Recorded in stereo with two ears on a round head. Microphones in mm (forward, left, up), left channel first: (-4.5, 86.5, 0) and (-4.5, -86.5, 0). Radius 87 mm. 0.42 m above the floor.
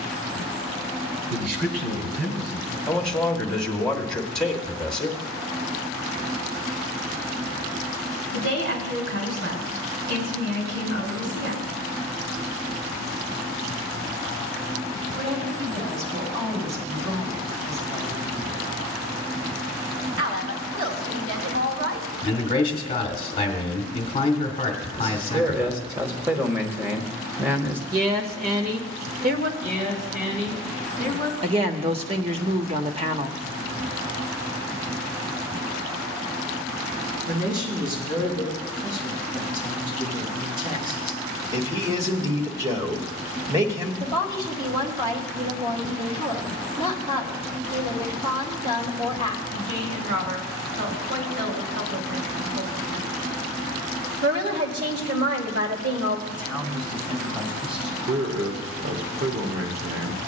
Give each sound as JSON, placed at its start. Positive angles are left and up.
{"t": 1.3, "sound": "a man speaking", "side_deg": -60, "distance_m": 4.0}
{"t": 2.9, "sound": "a man speaking", "side_deg": 5, "distance_m": 1.7}
{"t": 8.3, "sound": "a woman speaking", "side_deg": -65, "distance_m": 4.0}
{"t": 15.1, "sound": "a woman speaking", "side_deg": -35, "distance_m": 4.0}
{"t": 20.2, "sound": "a woman speaking", "side_deg": -70, "distance_m": 3.5}
{"t": 22.2, "sound": "a man speaking", "side_deg": 30, "distance_m": 1.5}
{"t": 25.0, "sound": "a man speaking", "side_deg": -10, "distance_m": 1.1}
{"t": 27.9, "sound": "a woman speaking", "side_deg": -50, "distance_m": 1.3}
{"t": 29.6, "sound": "a woman speaking", "side_deg": -45, "distance_m": 5.5}
{"t": 31.4, "sound": "a woman speaking", "side_deg": -30, "distance_m": 0.8}
{"t": 37.3, "sound": "a man speaking", "side_deg": -55, "distance_m": 5.5}
{"t": 41.5, "sound": "a man speaking", "side_deg": -15, "distance_m": 1.6}
{"t": 44.0, "sound": "a woman speaking", "side_deg": -25, "distance_m": 2.0}
{"t": 49.5, "sound": "a woman speaking", "side_deg": -70, "distance_m": 4.0}
{"t": 54.2, "sound": "a woman speaking", "side_deg": -55, "distance_m": 2.0}
{"t": 56.3, "sound": "a man speaking", "side_deg": -25, "distance_m": 4.0}
{"t": 57.6, "sound": "a man speaking", "side_deg": -50, "distance_m": 1.3}